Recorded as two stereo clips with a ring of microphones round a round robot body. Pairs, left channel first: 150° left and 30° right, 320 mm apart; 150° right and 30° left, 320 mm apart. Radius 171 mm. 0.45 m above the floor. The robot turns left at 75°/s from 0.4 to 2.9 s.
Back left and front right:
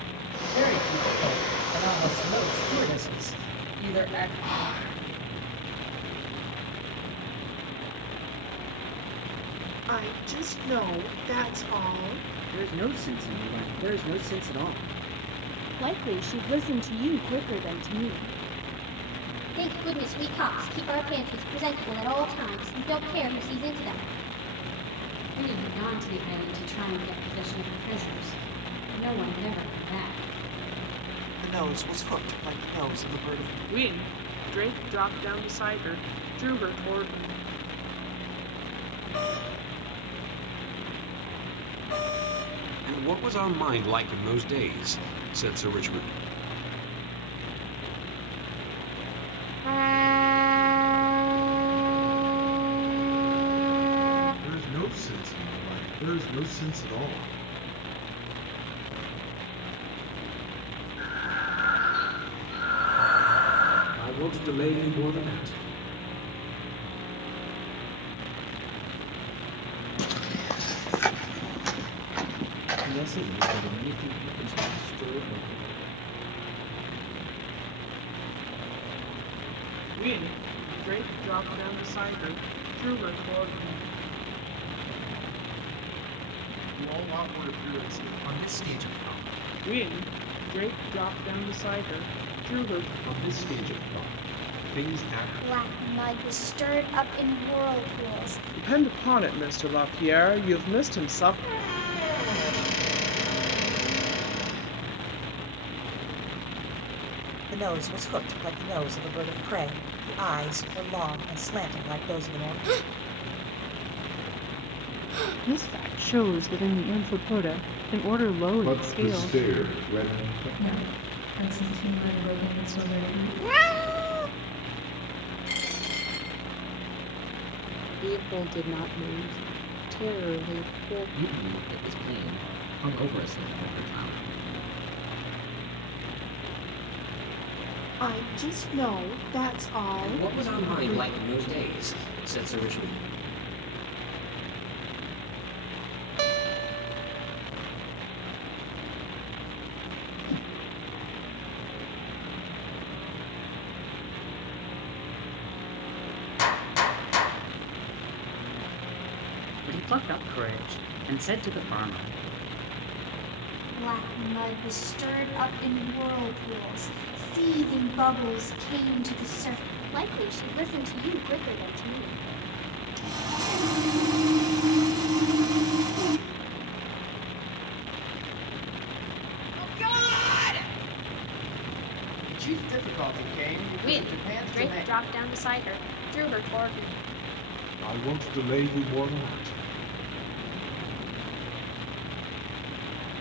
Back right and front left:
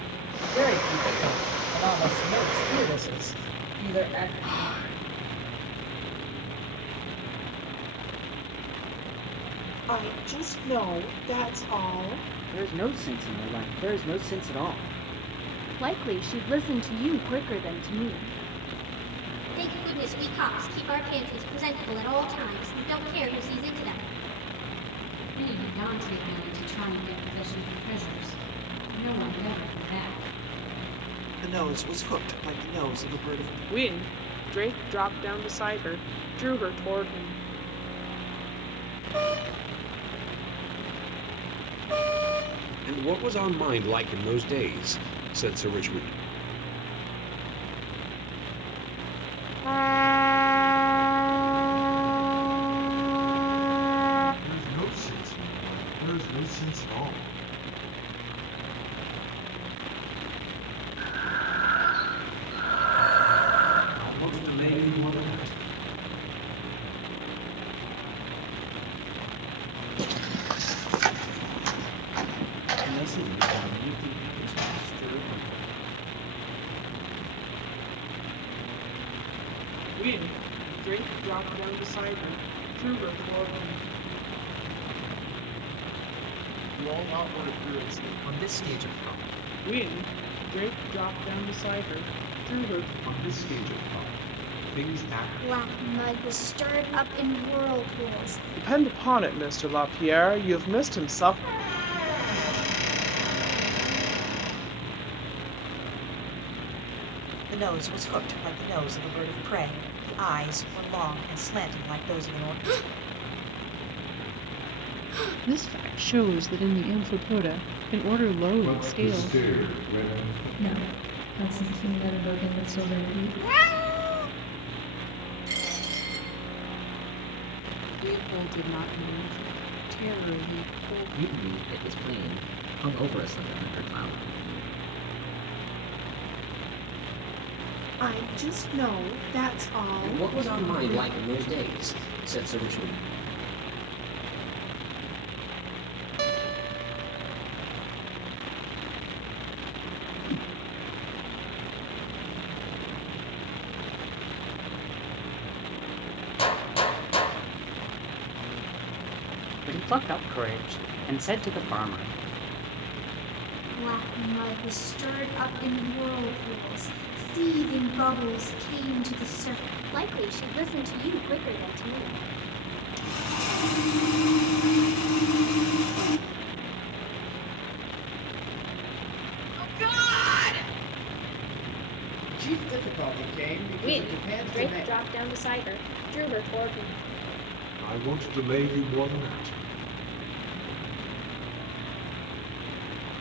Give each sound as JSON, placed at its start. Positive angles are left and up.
{"t": 0.5, "sound": "a woman speaking", "azimuth_deg": 135, "distance_m": 3.0}
{"t": 4.4, "sound": "whispering", "azimuth_deg": 165, "distance_m": 4.0}
{"t": 9.9, "sound": "a woman speaking", "azimuth_deg": -80, "distance_m": 2.0}
{"t": 12.5, "sound": "a man speaking", "azimuth_deg": -55, "distance_m": 0.9}
{"t": 15.8, "sound": "a woman speaking", "azimuth_deg": -50, "distance_m": 1.2}
{"t": 19.6, "sound": "a woman speaking", "azimuth_deg": 70, "distance_m": 6.5}
{"t": 25.4, "sound": "a woman speaking", "azimuth_deg": 170, "distance_m": 8.5}
{"t": 31.4, "sound": "a man speaking", "azimuth_deg": -15, "distance_m": 3.5}
{"t": 33.7, "sound": "a woman speaking", "azimuth_deg": -60, "distance_m": 1.1}
{"t": 39.1, "sound": "a doorbell", "azimuth_deg": 115, "distance_m": 7.5}
{"t": 42.9, "sound": "a man speaking", "azimuth_deg": -30, "distance_m": 1.4}
{"t": 49.6, "sound": "a trumpet", "azimuth_deg": -75, "distance_m": 1.2}
{"t": 54.4, "sound": "a man speaking", "azimuth_deg": -155, "distance_m": 4.5}
{"t": 61.0, "sound": "breathing", "azimuth_deg": 90, "distance_m": 9.5}
{"t": 63.9, "sound": "a man speaking", "azimuth_deg": -150, "distance_m": 7.5}
{"t": 70.0, "sound": "footsteps", "azimuth_deg": 105, "distance_m": 1.0}
{"t": 72.8, "sound": "a man speaking", "azimuth_deg": 40, "distance_m": 5.5}
{"t": 74.6, "sound": "knocking", "azimuth_deg": 180, "distance_m": 9.0}
{"t": 80.0, "sound": "a woman speaking", "azimuth_deg": 10, "distance_m": 4.0}
{"t": 86.8, "sound": "a man speaking", "azimuth_deg": 5, "distance_m": 3.0}
{"t": 88.2, "sound": "a man speaking", "azimuth_deg": -5, "distance_m": 5.5}
{"t": 89.7, "sound": "a woman speaking", "azimuth_deg": 180, "distance_m": 1.1}
{"t": 93.0, "sound": "a man speaking", "azimuth_deg": -160, "distance_m": 3.0}
{"t": 95.4, "sound": "a woman speaking", "azimuth_deg": -15, "distance_m": 2.5}
{"t": 98.6, "sound": "a woman speaking", "azimuth_deg": 120, "distance_m": 0.8}
{"t": 101.4, "sound": "a squeak", "azimuth_deg": -145, "distance_m": 8.0}
{"t": 107.5, "sound": "a man speaking", "azimuth_deg": 50, "distance_m": 2.5}
{"t": 112.6, "sound": "a gasp", "azimuth_deg": -20, "distance_m": 0.8}
{"t": 115.5, "sound": "a woman speaking", "azimuth_deg": 70, "distance_m": 0.8}
{"t": 118.6, "sound": "a man speaking", "azimuth_deg": -165, "distance_m": 7.0}
{"t": 120.6, "sound": "a woman speaking", "azimuth_deg": 150, "distance_m": 7.0}
{"t": 123.4, "sound": "a cat meowing", "azimuth_deg": -120, "distance_m": 1.0}
{"t": 125.5, "sound": "a dropped coin", "azimuth_deg": 110, "distance_m": 6.0}
{"t": 128.0, "sound": "a woman speaking", "azimuth_deg": -135, "distance_m": 1.2}
{"t": 131.2, "sound": "a man speaking", "azimuth_deg": -10, "distance_m": 6.0}
{"t": 138.0, "sound": "a woman speaking", "azimuth_deg": 75, "distance_m": 1.5}
{"t": 140.0, "sound": "a man speaking", "azimuth_deg": 110, "distance_m": 8.5}
{"t": 146.2, "sound": "a guitar", "azimuth_deg": -35, "distance_m": 0.7}
{"t": 150.3, "sound": "a whoosh", "azimuth_deg": 160, "distance_m": 1.7}
{"t": 156.4, "sound": "a gunshot", "azimuth_deg": 140, "distance_m": 1.6}
{"t": 159.7, "sound": "a man speaking", "azimuth_deg": -55, "distance_m": 1.5}
{"t": 163.8, "sound": "a woman speaking", "azimuth_deg": 160, "distance_m": 4.5}
{"t": 169.9, "sound": "a woman speaking", "azimuth_deg": -5, "distance_m": 2.0}
{"t": 173.0, "sound": "sawing", "azimuth_deg": -110, "distance_m": 1.4}
{"t": 179.6, "sound": "a shout", "azimuth_deg": 80, "distance_m": 6.5}
{"t": 182.3, "sound": "a man speaking", "azimuth_deg": 145, "distance_m": 4.5}
{"t": 183.8, "sound": "a woman speaking", "azimuth_deg": 145, "distance_m": 1.4}
{"t": 187.8, "sound": "a man speaking", "azimuth_deg": 75, "distance_m": 5.5}